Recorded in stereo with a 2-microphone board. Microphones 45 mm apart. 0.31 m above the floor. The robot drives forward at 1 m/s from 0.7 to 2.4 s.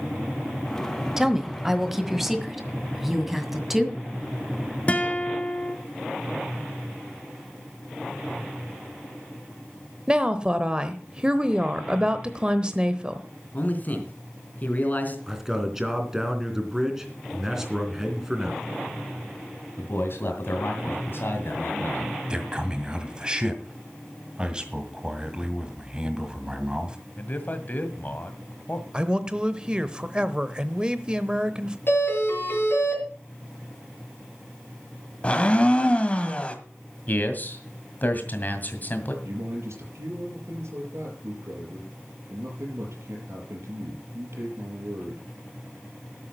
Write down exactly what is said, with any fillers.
Tell me, I will keep your secret. Are you a Catholic too? Now, thought I, here we are, about to climb Snaefell. Only think, he realized... I've got a job down near the bridge, and that's where I'm heading for now. The boys slept with their rifle inside them. They're coming out of the ship. I spoke quietly with my hand over my mouth. And if I did, Maud? Well, I want to live here forever and wave the American... F ah! Yes, Thurston answered simply. You mind just a few little things like that, Luke Driver, and nothing much can't happen to you. You take my word.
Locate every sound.
1.2 s a woman speaking: 10° right (ahead or behind), 1.0 m; by 4.0 s 5° right (ahead or behind), 1.9 m
4.9 s a guitar: 30° left (ahead or behind), 1.3 m
10.1 s a woman speaking: 20° right (ahead or behind), 0.9 m
13.5 s a man speaking: 40° left (ahead or behind), 3 m
15.3 s a man speaking: 10° right (ahead or behind), 3 m
19.8 s a man speaking: 60° left (ahead or behind), 2.5 m
22.3 s a man speaking: 20° right (ahead or behind), 2 m
27.2 s a man speaking: 40° left (ahead or behind), 1.7 m
28.9 s a man speaking: 20° right (ahead or behind), 0.8 m
31.9 s a doorbell: 55° left (ahead or behind), 4 m
35.2 s a blender: 25° left (ahead or behind), 1.4 m
37.1 s a man speaking: 40° left (ahead or behind), 2 m
39.2 s a man speaking: 75° right (ahead or behind), 6 m